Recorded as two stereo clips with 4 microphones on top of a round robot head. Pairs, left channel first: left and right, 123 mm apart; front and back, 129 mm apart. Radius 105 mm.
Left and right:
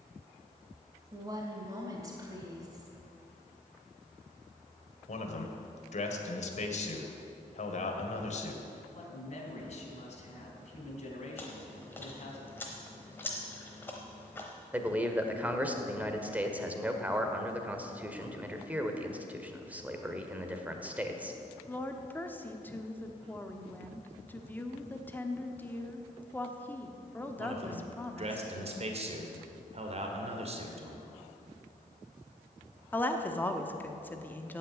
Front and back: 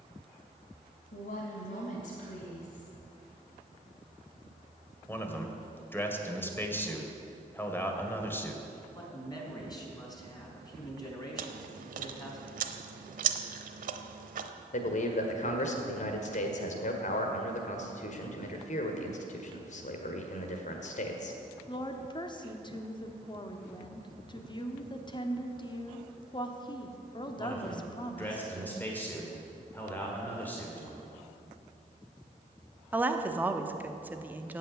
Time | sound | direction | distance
1.1 | a woman speaking | 25° right | 2.5 m
5.1 | a man speaking | 75° left | 2 m
8.8 | a man speaking | 60° left | 3.5 m
11.4 | chewing | 170° left | 0.8 m
14.7 | a man speaking | 10° right | 1.7 m
21.7 | a woman speaking | 25° left | 1.3 m
27.4 | a man speaking | 75° right | 2 m
32.9 | a woman speaking | 130° left | 0.9 m